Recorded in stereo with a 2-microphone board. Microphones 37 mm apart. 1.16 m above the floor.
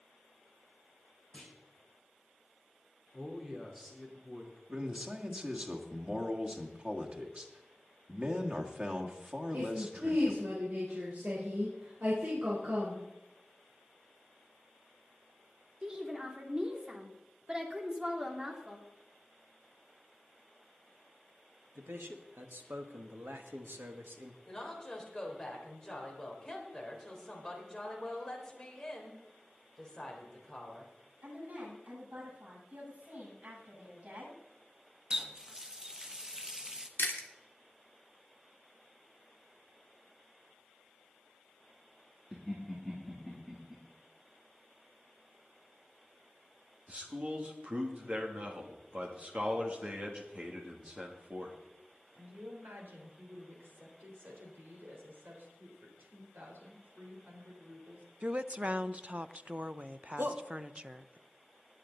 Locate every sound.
1.3 s a clunk: 25° left (ahead or behind), 5.5 m
3.1 s a man speaking: 5° right (ahead or behind), 3.5 m
4.7 s a man speaking: 35° right (ahead or behind), 1.9 m
9.5 s a woman speaking: 60° right (ahead or behind), 4 m
15.8 s a woman speaking: 20° right (ahead or behind), 2.5 m
21.8 s a man speaking: 80° right, 1.5 m
24.5 s a woman speaking: 20° left (ahead or behind), 3.5 m
31.2 s a woman speaking: 50° right (ahead or behind), 8.5 m
35.1 s a running tap: 20° right (ahead or behind), 1.1 m
37.0 s chewing: 80° left, 1.7 m
42.3 s laughter: 10° right (ahead or behind), 3 m
46.9 s a man speaking: 35° right (ahead or behind), 2.5 m
52.1 s a woman speaking: 80° right, 3.5 m
58.2 s a woman speaking: 35° right (ahead or behind), 0.6 m
60.2 s a shout: 75° right (ahead or behind), 1.3 m